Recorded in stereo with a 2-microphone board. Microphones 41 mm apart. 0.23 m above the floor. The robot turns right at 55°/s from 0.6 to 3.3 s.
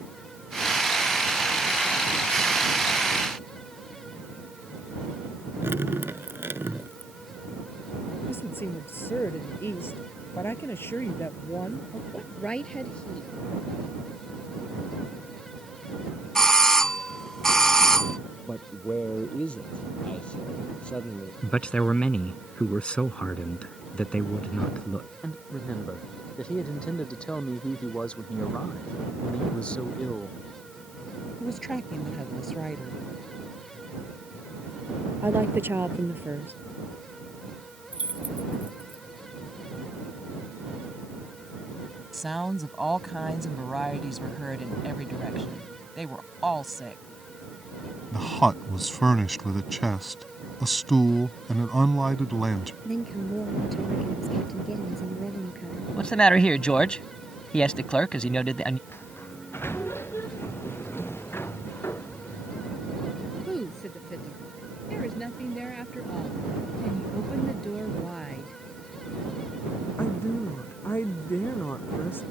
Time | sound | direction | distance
5.6 | dripping | 65° right (ahead or behind) | ?
8.3 | a woman speaking | 65° left (ahead or behind) | ?
12.1 | a woman speaking | 25° left (ahead or behind) | ?
16.4 | a doorbell | 15° left (ahead or behind) | ?
18.5 | a man speaking | 25° left (ahead or behind) | ?
21.4 | a man speaking | 25° left (ahead or behind) | ?
25.2 | a man speaking | 25° left (ahead or behind) | ?
31.4 | a woman speaking | 5° left (ahead or behind) | ?
35.2 | a woman speaking | 60° right (ahead or behind) | ?
37.9 | keys jangling | 35° right (ahead or behind) | ?
42.1 | a woman speaking | centre (ahead or behind) | ?
48.1 | a man speaking | 5° left (ahead or behind) | ?
52.9 | a woman speaking | 5° left (ahead or behind) | ?
56.0 | a man speaking | 25° left (ahead or behind) | ?
58.9 | a sliding door | 70° left (ahead or behind) | ?
63.5 | a woman speaking | 10° left (ahead or behind) | ?
70.0 | a woman speaking | 60° left (ahead or behind) | ?